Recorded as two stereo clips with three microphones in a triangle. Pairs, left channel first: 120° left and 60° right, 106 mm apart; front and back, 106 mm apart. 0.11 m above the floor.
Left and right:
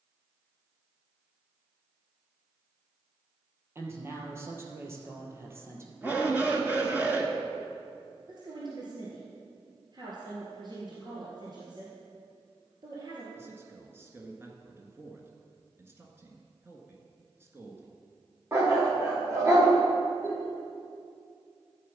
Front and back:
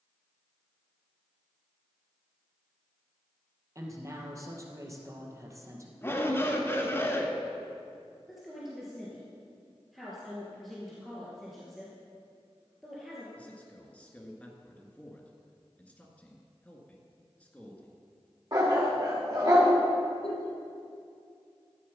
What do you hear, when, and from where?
3.8 s a woman speaking: 125° right, 2.5 m
6.0 s a shout: 15° right, 1.5 m
8.3 s a woman speaking: 90° right, 2.5 m
13.3 s a man speaking: 55° right, 1.8 m
18.5 s a dog barking: 125° right, 4.5 m
20.2 s a giggle: straight ahead, 4 m